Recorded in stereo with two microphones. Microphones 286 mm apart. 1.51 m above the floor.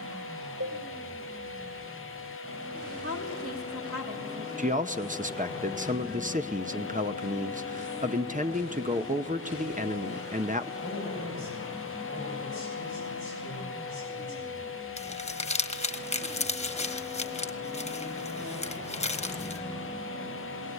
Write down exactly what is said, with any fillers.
How many cases have happened? She also suspected some of the cities in Peloponnese of intending to go over to the enemy, and that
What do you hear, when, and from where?
0.6 s a cowbell: 60° right (ahead or behind), 2.5 m
3.0 s a woman speaking: 50° right (ahead or behind), 3 m
4.6 s a man speaking: 30° right (ahead or behind), 0.7 m
10.8 s a man speaking: 80° right, 7.5 m
15.0 s crumpling: 20° left (ahead or behind), 1.1 m